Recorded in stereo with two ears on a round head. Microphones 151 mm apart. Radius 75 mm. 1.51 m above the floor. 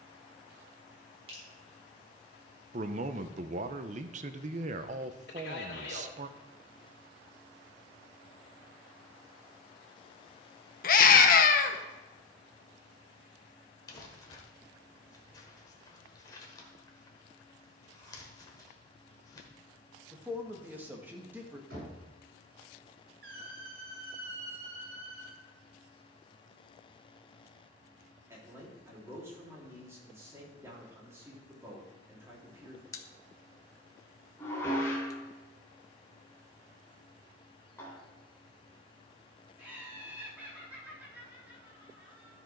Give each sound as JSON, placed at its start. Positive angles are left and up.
{"t": 1.3, "sound": "dripping", "side_deg": -35, "distance_m": 4.0}
{"t": 2.7, "sound": "a man speaking", "side_deg": -45, "distance_m": 0.7}
{"t": 5.3, "sound": "a man speaking", "side_deg": 75, "distance_m": 3.0}
{"t": 10.8, "sound": "a scream", "side_deg": 55, "distance_m": 1.2}
{"t": 13.9, "sound": "crumpling", "side_deg": 25, "distance_m": 1.5}
{"t": 20.1, "sound": "a man speaking", "side_deg": -10, "distance_m": 1.5}
{"t": 21.7, "sound": "knocking", "side_deg": -60, "distance_m": 5.0}
{"t": 23.2, "sound": "a squeak", "side_deg": -65, "distance_m": 3.0}
{"t": 28.3, "sound": "a man speaking", "side_deg": -15, "distance_m": 3.0}
{"t": 32.9, "sound": "a pop", "side_deg": 20, "distance_m": 0.7}
{"t": 34.4, "sound": "dishes clattering", "side_deg": 15, "distance_m": 3.0}
{"t": 39.6, "sound": "laughter", "side_deg": -10, "distance_m": 3.5}